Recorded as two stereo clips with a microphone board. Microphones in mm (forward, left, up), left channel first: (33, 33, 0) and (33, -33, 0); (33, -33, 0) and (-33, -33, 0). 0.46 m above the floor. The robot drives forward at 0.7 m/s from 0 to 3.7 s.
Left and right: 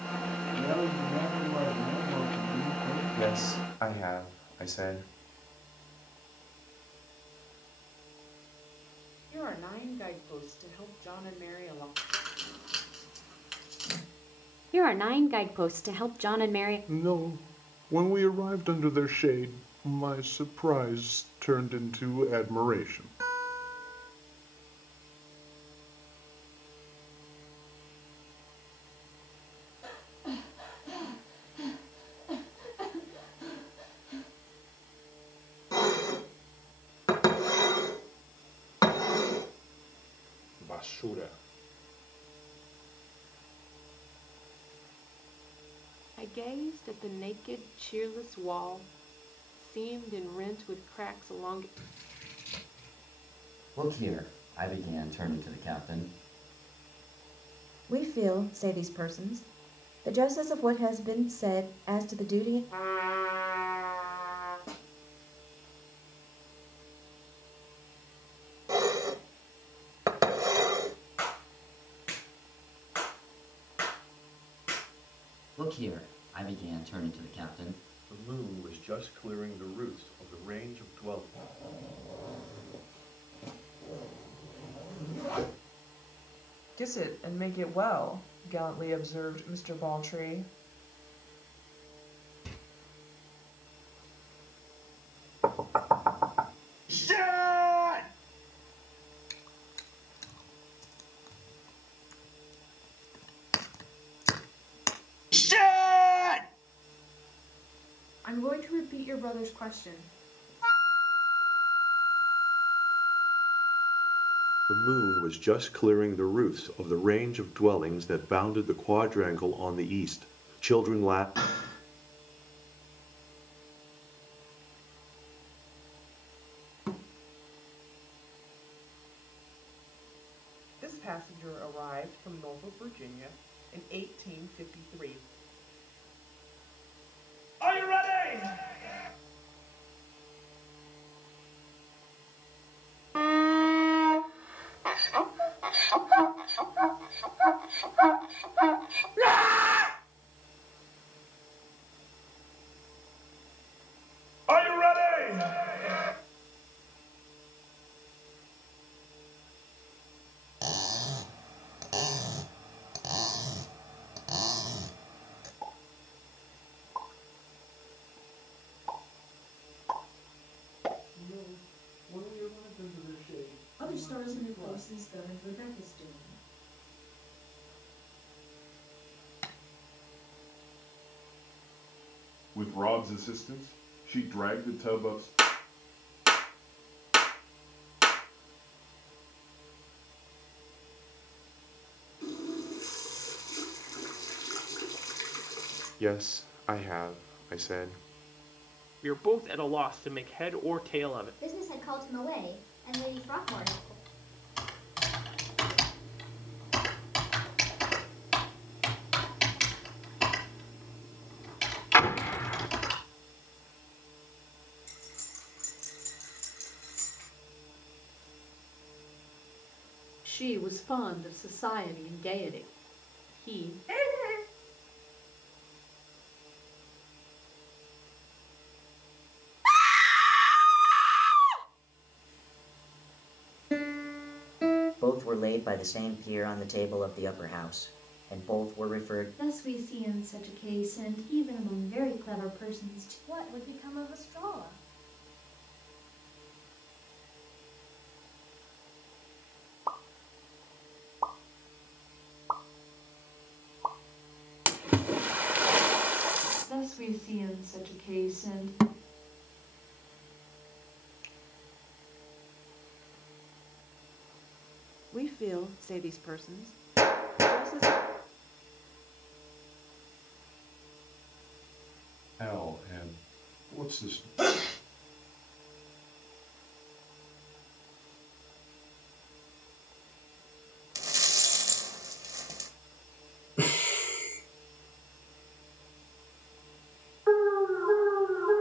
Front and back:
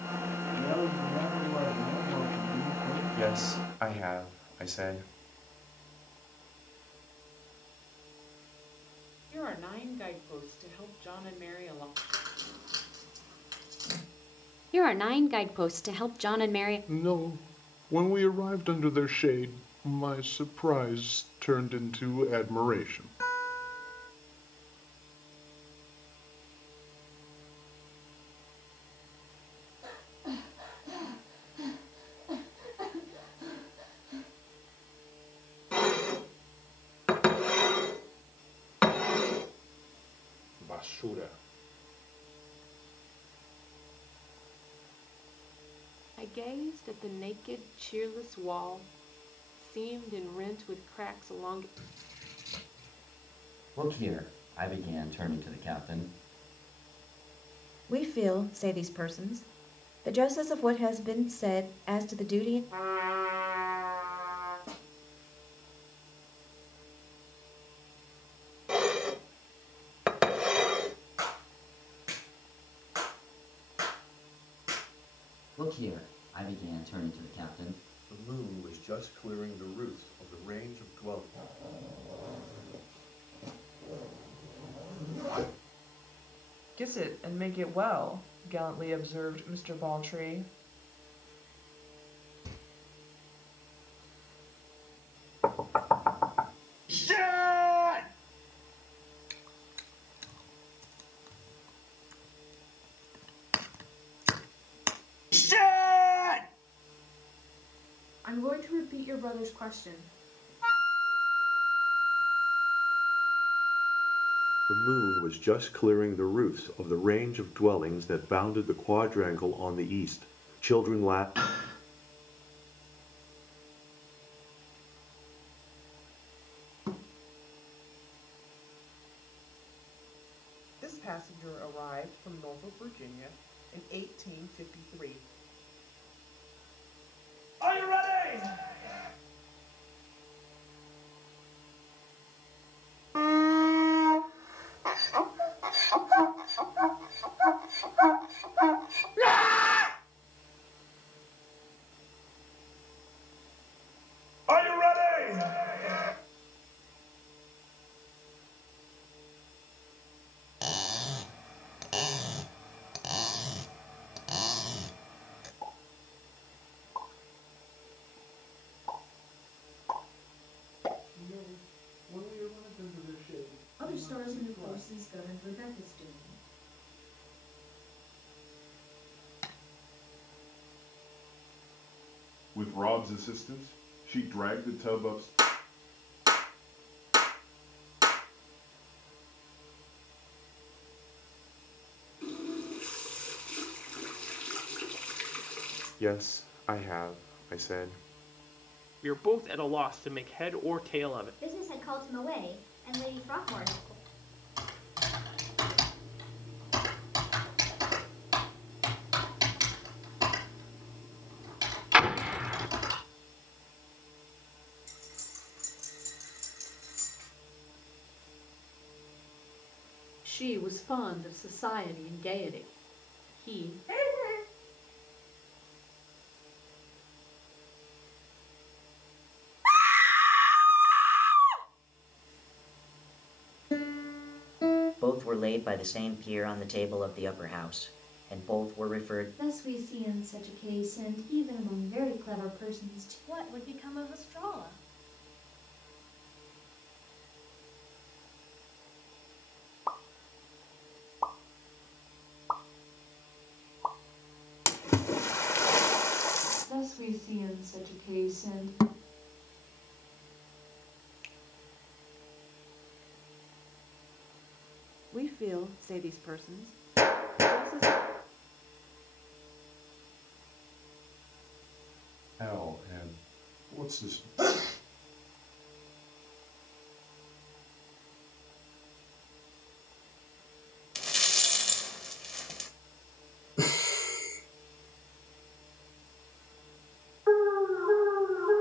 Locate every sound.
0.5 s a man speaking: 35° right, 5 m; by 3.1 s 50° right, 3.5 m
3.2 s a man speaking: 85° left, 2.5 m; by 5.1 s 95° left, 2.5 m
9.3 s a woman speaking: 60° left, 2.5 m
12.0 s a squeak: 175° right, 2.5 m
14.7 s a woman speaking: 100° right, 1.0 m
16.9 s a man speaking: 65° right, 0.9 m
23.2 s a guitar: 50° right, 1.7 m
29.8 s breathing: 160° left, 5.5 m
35.7 s dishes clattering: 75° left, 3 m
40.6 s a man speaking: 140° left, 1.0 m
46.2 s a woman speaking: 50° left, 0.8 m
51.8 s scissors: 145° left, 8.5 m
53.8 s a man speaking: 130° right, 3.5 m
57.9 s a woman speaking: 95° right, 1.6 m
62.7 s a trumpet: 140° left, 4.5 m
64.7 s a snare drum: 130° left, 7.5 m
68.7 s dishes clattering: 105° right, 1.1 m
71.2 s a clap: 145° left, 6.5 m
75.6 s a man speaking: 10° right, 5.5 m
78.1 s a man speaking: 25° right, 2.5 m
81.3 s a zipper: 140° left, 7 m
86.8 s a woman speaking: 120° left, 1.8 m
92.5 s a door slam: straight behind, 2.5 m
95.4 s knocking: 60° right, 1.1 m
96.9 s a shout: 120° right, 1.2 m
99.3 s chewing: 125° left, 1.2 m
105.3 s a shout: 15° left, 1.0 m
108.2 s a woman speaking: 140° left, 3.5 m
110.6 s a flute: 70° left, 0.8 m
114.7 s a man speaking: 15° right, 0.8 m
121.3 s hammering: 110° left, 8 m
126.9 s a thud: 170° right, 2.5 m
130.8 s a woman speaking: 35° right, 2.0 m
137.6 s a shout: 150° left, 7.5 m
143.2 s a shout: 155° right, 1.4 m
149.2 s a scream: 55° right, 1.4 m
154.5 s a shout: 150° right, 1.9 m
160.6 s cutlery clinking: 100° right, 1.3 m
165.6 s a pop: 5° right, 4.5 m
171.2 s a man speaking: 120° left, 7 m
173.8 s a woman speaking: 120° left, 8.5 m
179.4 s tapping: 40° left, 1.5 m
182.6 s a man speaking: 50° left, 2.5 m
185.4 s a clap: 175° right, 3.5 m
192.2 s a running tap: 70° left, 2.5 m
196.0 s a man speaking: 25° right, 0.9 m
199.0 s a woman speaking: 125° right, 0.8 m
201.4 s a woman speaking: 60° left, 3.5 m
202.9 s typing on a keyboard: 170° left, 4 m
205.0 s typing on a keyboard: 165° left, 5 m
211.9 s an explosion: 110° left, 0.6 m
214.9 s cutlery clinking: 140° left, 6 m
220.2 s a woman speaking: 45° left, 1.6 m
223.9 s laughter: 5° right, 2.5 m
229.7 s a scream: 175° right, 1.0 m
233.7 s a piano: 5° right, 1.4 m
235.0 s a man speaking: 70° left, 2.0 m
239.4 s a woman speaking: 145° left, 7.5 m
243.3 s a woman speaking: 105° right, 3 m
249.9 s a pop: 95° right, 0.9 m
254.7 s a splash: 35° right, 1.1 m
256.7 s a woman speaking: 170° right, 4 m
258.8 s a thud: 5° left, 0.7 m
261.2 s a finger snap: 90° left, 1.7 m
265.1 s a woman speaking: 150° left, 0.9 m
267.0 s a gunshot: 135° right, 1.8 m
272.4 s a man speaking: 155° left, 3 m
274.4 s a sneeze: 175° right, 1.9 m
280.9 s a rattle: 85° right, 1.7 m
283.6 s breathing: 25° left, 2 m
287.3 s an alarm: 155° right, 1.9 m